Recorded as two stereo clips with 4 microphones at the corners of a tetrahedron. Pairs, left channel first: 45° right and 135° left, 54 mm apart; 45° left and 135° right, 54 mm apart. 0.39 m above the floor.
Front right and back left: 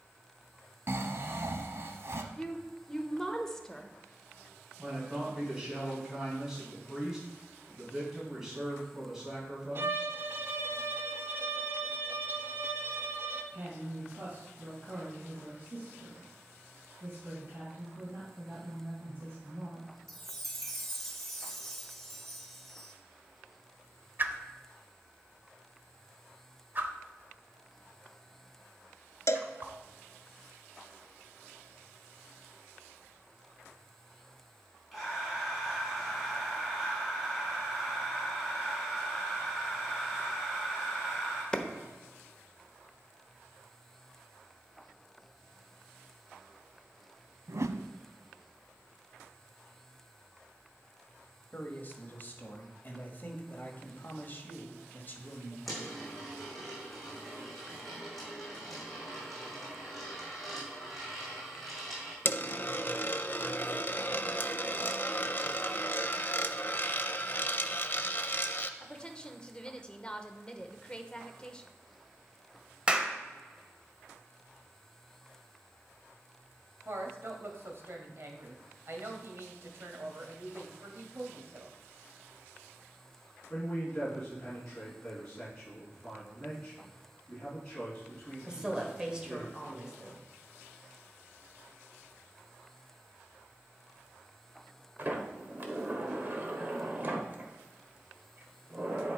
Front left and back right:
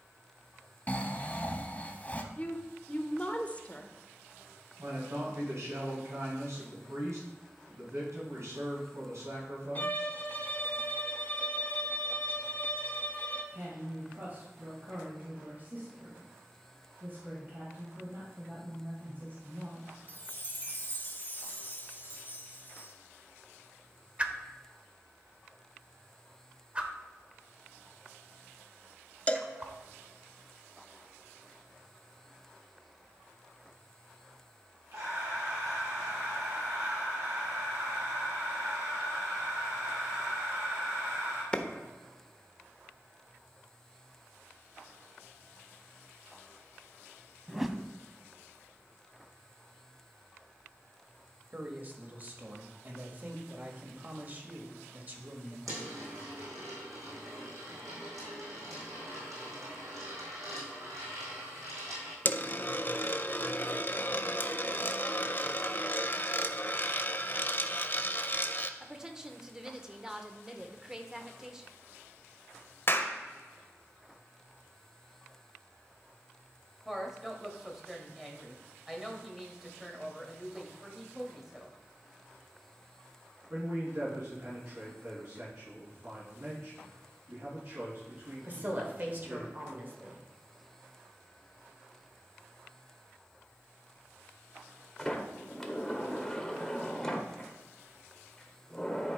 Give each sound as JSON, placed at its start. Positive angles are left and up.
{"t": 0.9, "sound": "snoring", "azimuth_deg": 105, "distance_m": 0.9}
{"t": 2.4, "sound": "a woman speaking", "azimuth_deg": 25, "distance_m": 0.8}
{"t": 4.8, "sound": "a man speaking", "azimuth_deg": -140, "distance_m": 3.5}
{"t": 9.8, "sound": "a violin", "azimuth_deg": 100, "distance_m": 0.9}
{"t": 13.5, "sound": "a woman speaking", "azimuth_deg": -175, "distance_m": 2.5}
{"t": 20.1, "sound": "a chime", "azimuth_deg": 35, "distance_m": 1.0}
{"t": 24.2, "sound": "a whoosh", "azimuth_deg": 165, "distance_m": 0.9}
{"t": 29.3, "sound": "a cowbell", "azimuth_deg": -20, "distance_m": 0.8}
{"t": 34.9, "sound": "breathing", "azimuth_deg": -135, "distance_m": 4.0}
{"t": 41.5, "sound": "a clap", "azimuth_deg": 5, "distance_m": 1.0}
{"t": 47.5, "sound": "a whoosh", "azimuth_deg": 140, "distance_m": 0.6}
{"t": 51.5, "sound": "a man speaking", "azimuth_deg": -90, "distance_m": 1.5}
{"t": 55.7, "sound": "a dropped coin", "azimuth_deg": -130, "distance_m": 4.5}
{"t": 62.2, "sound": "a dropped coin", "azimuth_deg": 0, "distance_m": 0.5}
{"t": 68.8, "sound": "a woman speaking", "azimuth_deg": -75, "distance_m": 0.8}
{"t": 72.9, "sound": "a clap", "azimuth_deg": 70, "distance_m": 1.1}
{"t": 76.8, "sound": "a woman speaking", "azimuth_deg": 145, "distance_m": 1.7}
{"t": 83.5, "sound": "a man speaking", "azimuth_deg": -120, "distance_m": 4.5}
{"t": 88.4, "sound": "a woman speaking", "azimuth_deg": -160, "distance_m": 1.6}
{"t": 95.0, "sound": "a sliding door", "azimuth_deg": 120, "distance_m": 1.1}